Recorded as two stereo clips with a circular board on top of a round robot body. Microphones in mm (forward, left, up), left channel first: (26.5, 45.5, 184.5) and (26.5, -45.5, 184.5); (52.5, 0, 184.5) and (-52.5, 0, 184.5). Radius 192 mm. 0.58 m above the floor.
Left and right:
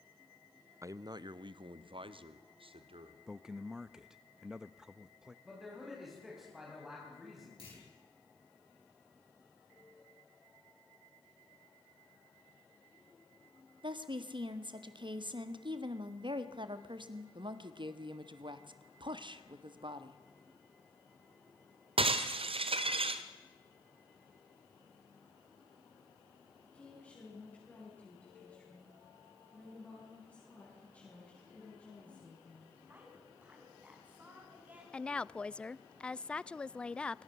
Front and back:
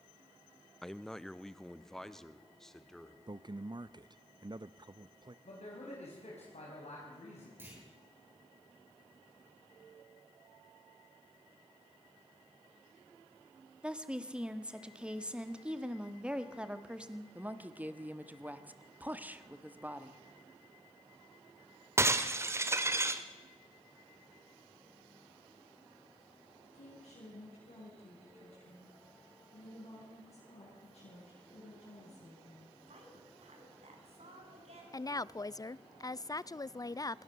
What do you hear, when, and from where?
0.8 s a man speaking: 85° right, 0.8 m
3.3 s a man speaking: 170° right, 0.7 m
5.5 s a man speaking: 5° right, 5 m
7.6 s a clunk: 110° left, 9.5 m
13.8 s a woman speaking: 100° right, 1.8 m
17.4 s a woman speaking: 105° right, 1.6 m
22.0 s breaking glass: 110° right, 0.8 m
26.6 s a woman speaking: 20° left, 8 m
32.9 s a woman speaking: 160° right, 5.5 m
34.9 s a woman speaking: 20° left, 0.6 m